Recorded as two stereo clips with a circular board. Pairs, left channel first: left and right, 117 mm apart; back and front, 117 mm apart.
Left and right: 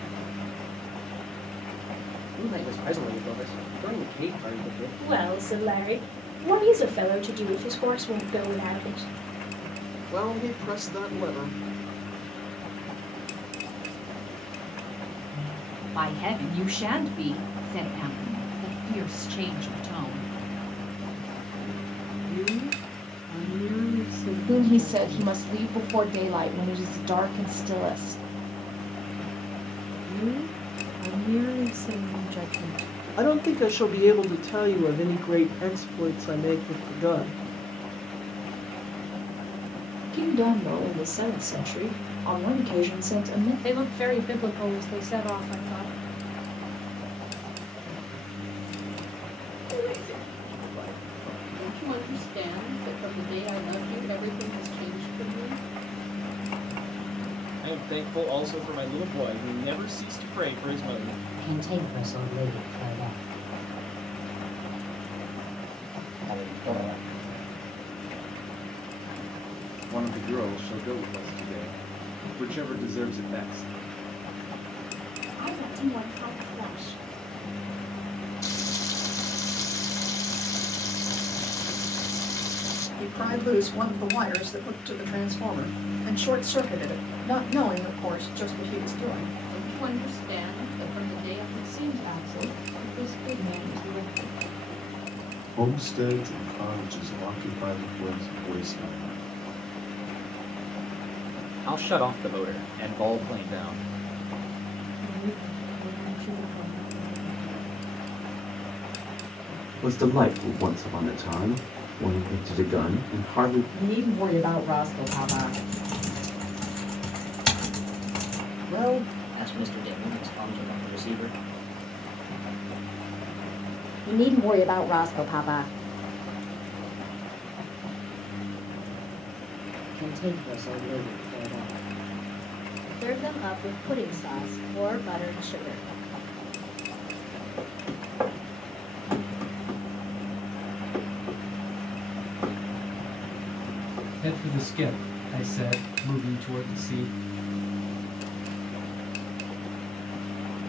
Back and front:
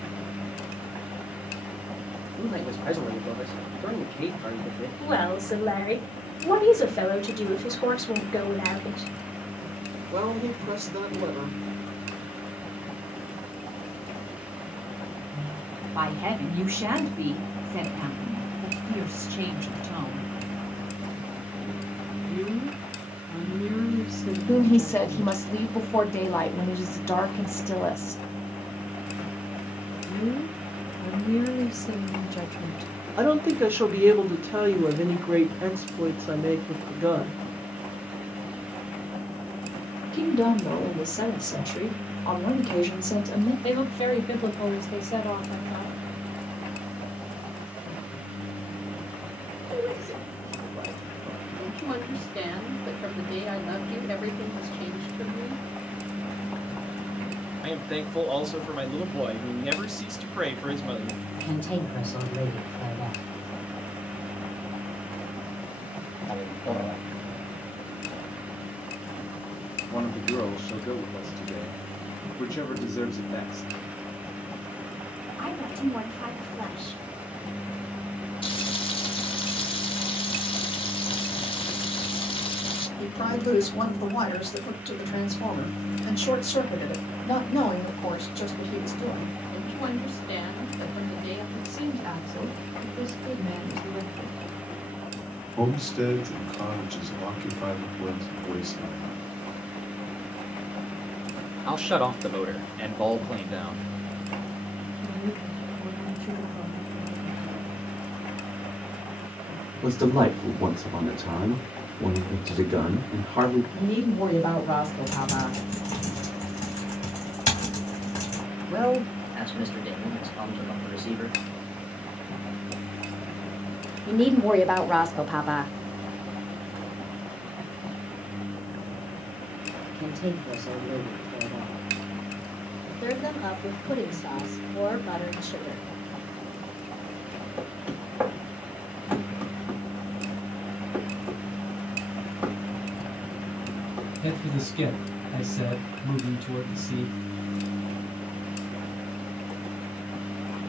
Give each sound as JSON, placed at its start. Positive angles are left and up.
{"t": 2.4, "sound": "a man speaking", "azimuth_deg": -120, "distance_m": 1.2}
{"t": 5.0, "sound": "a woman speaking", "azimuth_deg": -120, "distance_m": 1.4}
{"t": 10.1, "sound": "a woman speaking", "azimuth_deg": 0, "distance_m": 1.1}
{"t": 15.3, "sound": "a woman speaking", "azimuth_deg": -20, "distance_m": 1.0}
{"t": 22.3, "sound": "a woman speaking", "azimuth_deg": 100, "distance_m": 0.5}
{"t": 24.5, "sound": "a woman speaking", "azimuth_deg": -120, "distance_m": 0.7}
{"t": 30.1, "sound": "a woman speaking", "azimuth_deg": -150, "distance_m": 0.6}
{"t": 33.2, "sound": "a woman speaking", "azimuth_deg": 55, "distance_m": 0.6}
{"t": 40.1, "sound": "a woman speaking", "azimuth_deg": -130, "distance_m": 1.9}
{"t": 43.6, "sound": "a woman speaking", "azimuth_deg": 170, "distance_m": 1.1}
{"t": 49.7, "sound": "a man speaking", "azimuth_deg": 30, "distance_m": 0.9}
{"t": 51.6, "sound": "a woman speaking", "azimuth_deg": -100, "distance_m": 1.8}
{"t": 57.6, "sound": "a man speaking", "azimuth_deg": -85, "distance_m": 0.7}
{"t": 61.4, "sound": "a woman speaking", "azimuth_deg": -110, "distance_m": 1.6}
{"t": 66.3, "sound": "a man speaking", "azimuth_deg": -120, "distance_m": 0.7}
{"t": 69.9, "sound": "a man speaking", "azimuth_deg": -160, "distance_m": 0.8}
{"t": 75.4, "sound": "a woman speaking", "azimuth_deg": -100, "distance_m": 1.7}
{"t": 78.4, "sound": "frying", "azimuth_deg": 150, "distance_m": 0.5}
{"t": 83.0, "sound": "a woman speaking", "azimuth_deg": 160, "distance_m": 1.7}
{"t": 89.5, "sound": "a woman speaking", "azimuth_deg": -145, "distance_m": 3.0}
{"t": 91.5, "sound": "a woman speaking", "azimuth_deg": -80, "distance_m": 1.7}
{"t": 95.6, "sound": "a man speaking", "azimuth_deg": -95, "distance_m": 1.3}
{"t": 101.7, "sound": "a man speaking", "azimuth_deg": -70, "distance_m": 0.6}
{"t": 105.0, "sound": "a woman speaking", "azimuth_deg": -75, "distance_m": 1.1}
{"t": 109.8, "sound": "a man speaking", "azimuth_deg": -40, "distance_m": 1.5}
{"t": 113.7, "sound": "a woman speaking", "azimuth_deg": -155, "distance_m": 3.0}
{"t": 115.1, "sound": "typing on a keyboard", "azimuth_deg": 175, "distance_m": 2.0}
{"t": 118.7, "sound": "a man speaking", "azimuth_deg": -75, "distance_m": 1.4}
{"t": 124.1, "sound": "a woman speaking", "azimuth_deg": 85, "distance_m": 0.6}
{"t": 129.9, "sound": "a woman speaking", "azimuth_deg": -40, "distance_m": 1.0}
{"t": 133.0, "sound": "a woman speaking", "azimuth_deg": 155, "distance_m": 1.0}
{"t": 137.6, "sound": "knocking", "azimuth_deg": -55, "distance_m": 0.9}
{"t": 144.2, "sound": "a man speaking", "azimuth_deg": 165, "distance_m": 2.5}